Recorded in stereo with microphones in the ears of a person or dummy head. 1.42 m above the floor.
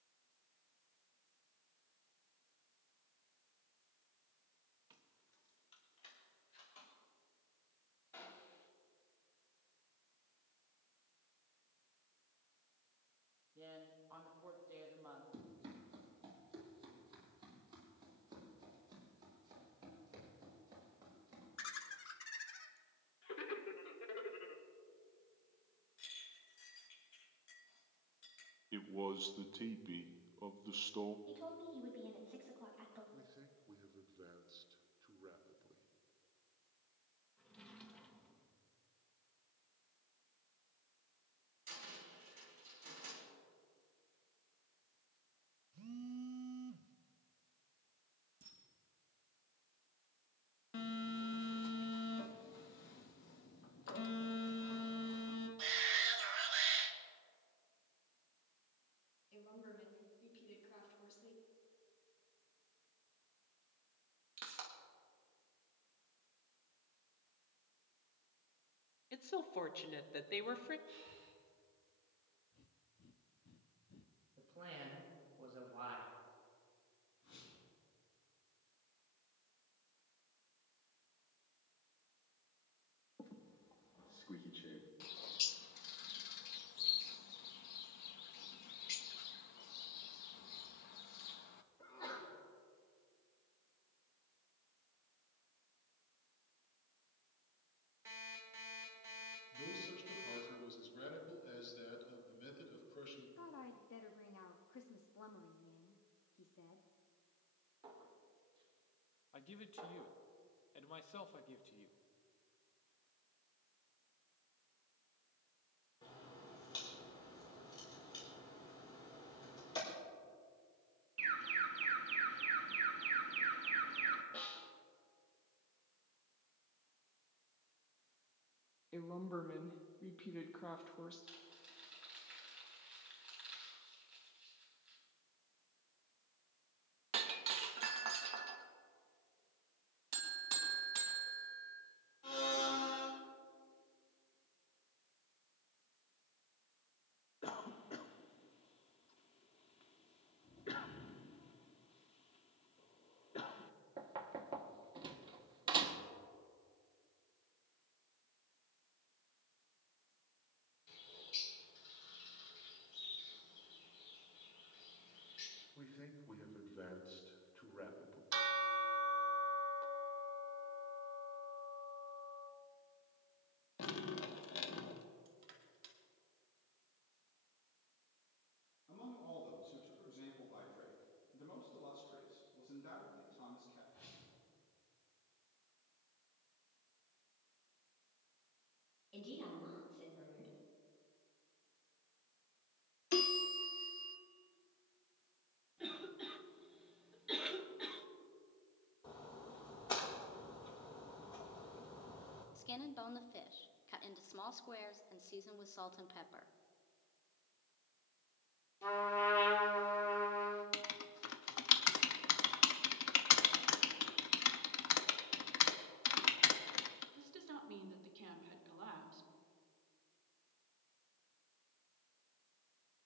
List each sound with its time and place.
4.9 s keys jangling: 25° right (ahead or behind), 0.5 m; by 6.9 s 40° left (ahead or behind), 3 m
8.1 s a gunshot: 15° left (ahead or behind), 1.4 m
13.6 s a woman speaking: 15° right (ahead or behind), 3 m
15.3 s running footsteps: 35° right (ahead or behind), 2.5 m; by 21.5 s 20° right (ahead or behind), 5.5 m
21.6 s laughter: 70° left (ahead or behind), 1.3 m
26.0 s a clink: 80° left, 5 m
28.7 s a man speaking: 15° right (ahead or behind), 0.5 m
31.3 s a woman speaking: 10° right (ahead or behind), 2.5 m
33.1 s a man speaking: 20° right (ahead or behind), 0.7 m
37.4 s a drawer: 5° left (ahead or behind), 0.6 m
41.7 s a cupboard door: 45° right (ahead or behind), 3 m
45.7 s a phone buzzing: 85° right, 0.6 m
48.4 s a camera shutter: 45° right (ahead or behind), 2 m
50.7 s a phone buzzing: 55° left (ahead or behind), 1.1 m
55.6 s a shout: 60° right (ahead or behind), 0.7 m
59.3 s a woman speaking: 50° left (ahead or behind), 5 m
64.4 s a pop: 40° right (ahead or behind), 1.0 m
69.1 s a woman speaking: 45° left (ahead or behind), 0.6 m
70.9 s breathing: 65° right (ahead or behind), 2.5 m
72.5 s breathing: 60° left (ahead or behind), 0.6 m
74.4 s a man speaking: 30° right (ahead or behind), 2.5 m
77.2 s a whoosh: 60° left (ahead or behind), 2.5 m
83.2 s a squeak: 20° left (ahead or behind), 1.0 m
85.0 s a bird: 50° left (ahead or behind), 0.6 m
91.8 s a sneeze: 20° left (ahead or behind), 3 m
98.0 s an alarm clock: 20° right (ahead or behind), 3 m
99.5 s a man speaking: 50° left (ahead or behind), 3 m
103.4 s a woman speaking: 80° left, 0.7 m
107.8 s a clink: 30° right (ahead or behind), 2.5 m
109.3 s a man speaking: 35° left (ahead or behind), 0.6 m
116.0 s a crack: 25° left (ahead or behind), 3.5 m
121.2 s an alarm: 35° right (ahead or behind), 1.3 m
124.3 s a snare drum: 15° left (ahead or behind), 1.6 m
128.9 s a woman speaking: 5° left (ahead or behind), 0.6 m
131.3 s crumpling: 5° right (ahead or behind), 4 m
137.1 s breaking glass: 35° right (ahead or behind), 0.7 m
140.1 s a buzzer: 55° right (ahead or behind), 2.5 m
142.2 s a blender: 35° left (ahead or behind), 3 m
147.4 s a cough: 30° left (ahead or behind), 0.6 m
154.0 s knocking: 25° right (ahead or behind), 0.8 m
160.9 s a bird: 70° left (ahead or behind), 3.5 m
165.8 s a man speaking: 10° left (ahead or behind), 2 m
168.3 s a bell: 70° right (ahead or behind), 1.1 m
173.8 s dripping: 75° left (ahead or behind), 1.0 m
175.2 s crushing: 45° right (ahead or behind), 1.3 m
178.9 s a man speaking: 40° left (ahead or behind), 3 m
183.9 s a whoosh: 10° left (ahead or behind), 4 m
189.1 s a woman speaking: 5° left (ahead or behind), 5.5 m
193.1 s a bell: 45° left (ahead or behind), 0.8 m
195.8 s a cough: centre (ahead or behind), 1.0 m
199.0 s a splash: 20° left (ahead or behind), 1.3 m
202.6 s a woman speaking: 20° left (ahead or behind), 0.6 m
208.8 s a trumpet: 20° left (ahead or behind), 2 m
210.7 s writing: 70° left (ahead or behind), 0.6 m
217.1 s a woman speaking: 70° right (ahead or behind), 1.5 m